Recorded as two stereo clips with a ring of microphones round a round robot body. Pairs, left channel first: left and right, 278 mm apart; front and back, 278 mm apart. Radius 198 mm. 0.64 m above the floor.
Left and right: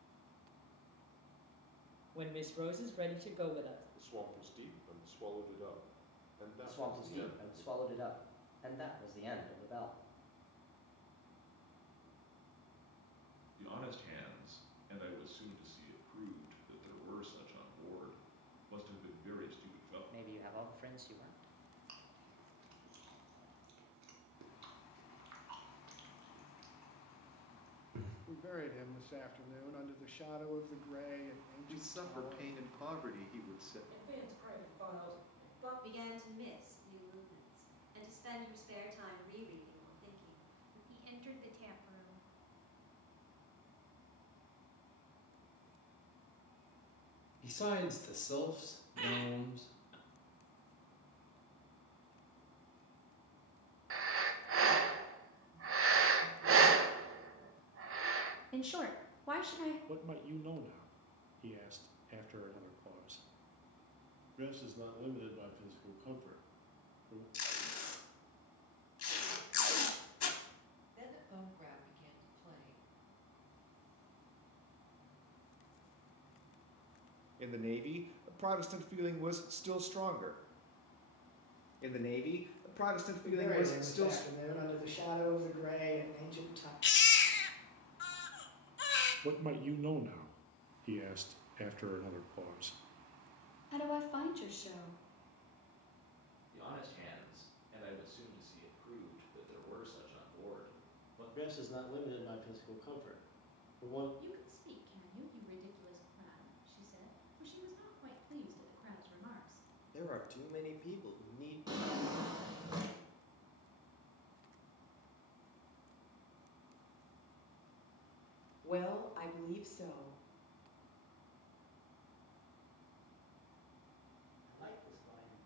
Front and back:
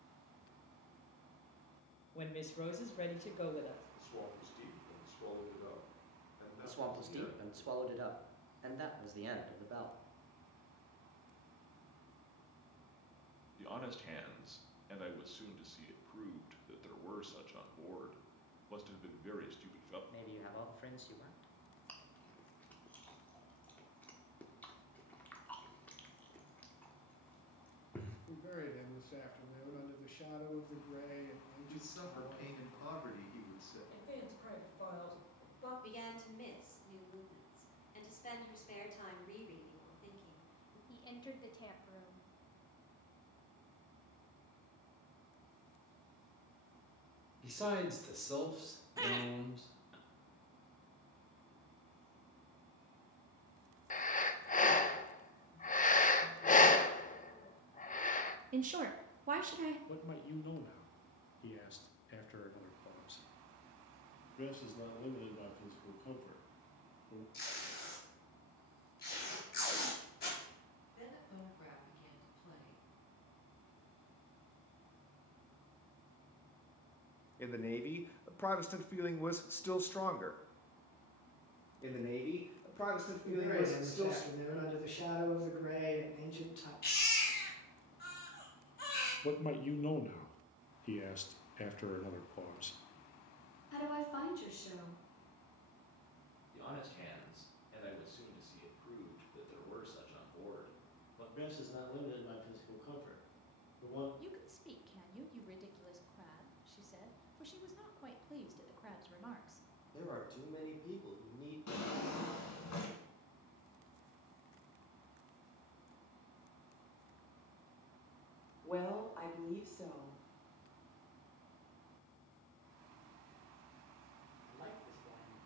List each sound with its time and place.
2.1 s a woman speaking: 40° right, 0.9 m
4.0 s a man speaking: 20° right, 1.5 m
6.6 s a man speaking: straight behind, 1.0 m
13.6 s a man speaking: 90° right, 1.4 m
20.1 s a man speaking: 40° right, 1.2 m
21.9 s chewing: 85° right, 1.3 m
28.3 s a man speaking: 10° left, 0.9 m
31.7 s a man speaking: 5° right, 1.4 m
33.9 s a man speaking: 50° right, 3.5 m
35.8 s a woman speaking: 60° right, 2 m
40.9 s a woman speaking: 75° right, 1.3 m
47.4 s a man speaking: 90° left, 1.0 m
49.0 s laughter: 105° right, 1.2 m
53.9 s breathing: 60° right, 0.6 m
58.5 s a woman speaking: 175° right, 0.6 m
59.9 s a man speaking: 35° right, 0.8 m
64.4 s a man speaking: 45° right, 1.4 m
67.3 s tape being pulled: 60° left, 1.2 m
71.0 s a woman speaking: 30° right, 3 m
77.4 s a man speaking: 70° right, 0.5 m
81.8 s a man speaking: 70° left, 0.7 m
83.2 s a man speaking: 20° left, 3 m
86.8 s a baby crying: 50° left, 0.7 m
89.2 s a man speaking: 45° right, 0.7 m
93.7 s a woman speaking: 25° left, 1.8 m
96.5 s a man speaking: 40° right, 2.5 m
101.3 s a man speaking: 15° left, 2 m
104.2 s a woman speaking: 90° right, 1.4 m
109.9 s a man speaking: 60° left, 1.0 m
111.7 s a drawer: 15° right, 1.6 m
118.6 s a woman speaking: 75° left, 1.0 m
124.5 s a man speaking: 110° right, 2.5 m